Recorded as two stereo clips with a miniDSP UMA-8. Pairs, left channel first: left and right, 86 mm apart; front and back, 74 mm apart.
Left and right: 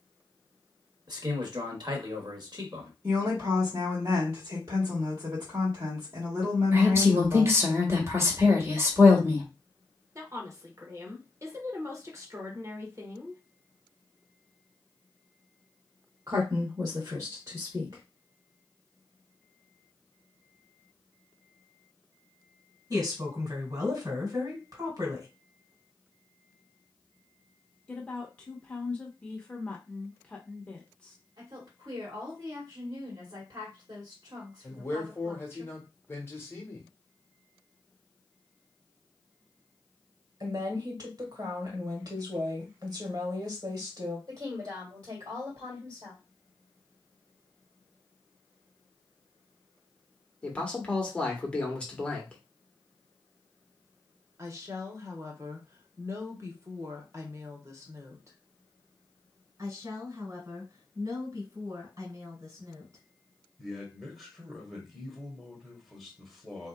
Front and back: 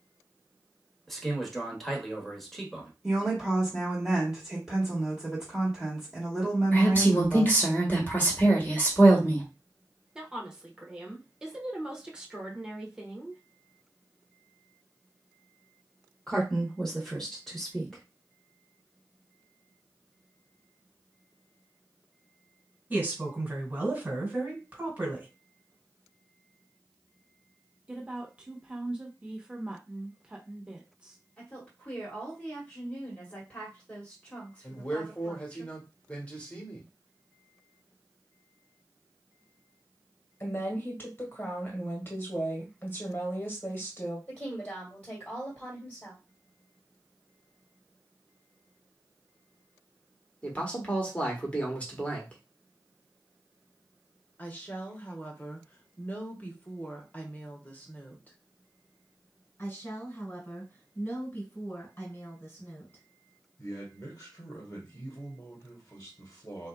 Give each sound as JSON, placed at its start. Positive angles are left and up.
{"t": 1.1, "sound": "a man speaking", "azimuth_deg": -85, "distance_m": 1.2}
{"t": 3.0, "sound": "a woman speaking", "azimuth_deg": -110, "distance_m": 1.6}
{"t": 6.7, "sound": "a woman speaking", "azimuth_deg": -50, "distance_m": 1.6}
{"t": 10.2, "sound": "a woman speaking", "azimuth_deg": -105, "distance_m": 0.9}
{"t": 16.3, "sound": "a woman speaking", "azimuth_deg": -80, "distance_m": 1.1}
{"t": 22.9, "sound": "a woman speaking", "azimuth_deg": -120, "distance_m": 2.0}
{"t": 27.9, "sound": "a woman speaking", "azimuth_deg": 130, "distance_m": 0.7}
{"t": 31.4, "sound": "a woman speaking", "azimuth_deg": -65, "distance_m": 1.5}
{"t": 34.6, "sound": "a man speaking", "azimuth_deg": 55, "distance_m": 1.3}
{"t": 40.4, "sound": "a woman speaking", "azimuth_deg": -60, "distance_m": 1.5}
{"t": 44.3, "sound": "a woman speaking", "azimuth_deg": -65, "distance_m": 1.8}
{"t": 50.4, "sound": "a man speaking", "azimuth_deg": 35, "distance_m": 1.2}
{"t": 54.4, "sound": "a woman speaking", "azimuth_deg": -55, "distance_m": 1.0}
{"t": 59.6, "sound": "a woman speaking", "azimuth_deg": -55, "distance_m": 2.0}
{"t": 63.6, "sound": "a man speaking", "azimuth_deg": -5, "distance_m": 1.1}